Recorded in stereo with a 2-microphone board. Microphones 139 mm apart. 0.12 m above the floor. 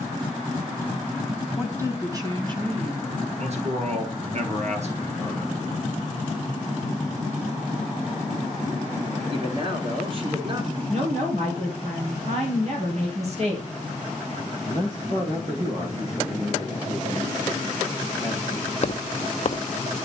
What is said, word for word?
What did the change mean? Once for all, never ask for pardon. Even now, though, she did not. No, no, my good friend. I never make mistakes. And that's about after you are.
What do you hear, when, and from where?
1.6 s a woman speaking: 15° right (ahead or behind), 1.3 m; by 3.1 s 40° right (ahead or behind), 1.9 m
3.4 s a man speaking: 55° right (ahead or behind), 2.5 m
9.3 s a man speaking: 40° right (ahead or behind), 2.0 m
10.9 s a woman speaking: 50° right (ahead or behind), 4 m
14.7 s a man speaking: 65° right (ahead or behind), 6.5 m
18.8 s footsteps: 50° left (ahead or behind), 0.6 m